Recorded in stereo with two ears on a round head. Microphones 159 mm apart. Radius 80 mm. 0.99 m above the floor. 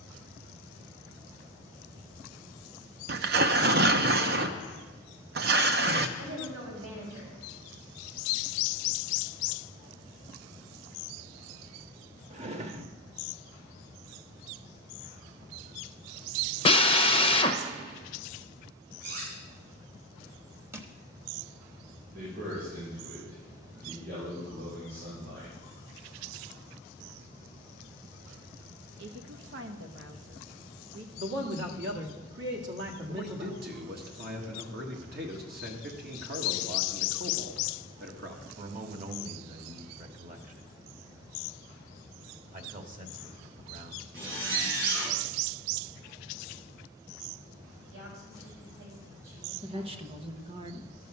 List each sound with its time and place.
3.1 s tearing paper: 55° right (ahead or behind), 0.6 m
6.2 s a woman speaking: 85° right, 6 m
12.3 s a drawer: 35° right (ahead or behind), 0.9 m
16.6 s a drill: 30° left (ahead or behind), 0.9 m
19.0 s cutlery clinking: 55° right (ahead or behind), 6 m
20.7 s crushing: 15° right (ahead or behind), 0.9 m
22.1 s a man speaking: 55° right (ahead or behind), 5.5 m
29.0 s a woman speaking: 65° right (ahead or behind), 1.1 m
31.2 s a man speaking: 65° right (ahead or behind), 2.0 m
33.1 s a man speaking: 55° right (ahead or behind), 1.6 m
38.6 s a man speaking: 45° right (ahead or behind), 1.6 m
44.1 s a zipper: 70° right (ahead or behind), 7 m
47.9 s a woman speaking: 80° right, 6 m
49.6 s a woman speaking: 30° right (ahead or behind), 1.0 m